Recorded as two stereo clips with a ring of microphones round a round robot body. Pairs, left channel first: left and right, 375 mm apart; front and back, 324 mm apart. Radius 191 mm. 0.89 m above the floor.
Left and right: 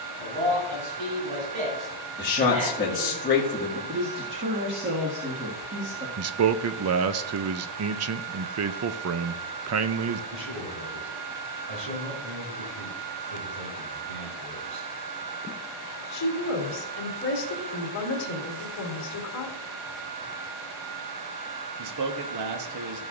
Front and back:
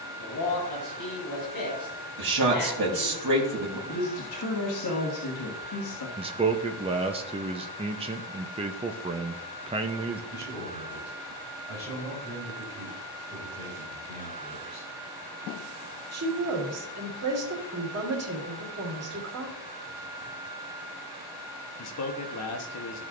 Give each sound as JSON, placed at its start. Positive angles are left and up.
{"t": 0.2, "sound": "a man speaking", "azimuth_deg": -70, "distance_m": 5.5}
{"t": 2.2, "sound": "a man speaking", "azimuth_deg": 160, "distance_m": 1.9}
{"t": 3.9, "sound": "a man speaking", "azimuth_deg": -30, "distance_m": 1.7}
{"t": 6.2, "sound": "a man speaking", "azimuth_deg": -115, "distance_m": 0.5}
{"t": 10.3, "sound": "a man speaking", "azimuth_deg": -80, "distance_m": 3.5}
{"t": 16.1, "sound": "a woman speaking", "azimuth_deg": 140, "distance_m": 2.5}
{"t": 21.8, "sound": "a man speaking", "azimuth_deg": -45, "distance_m": 1.0}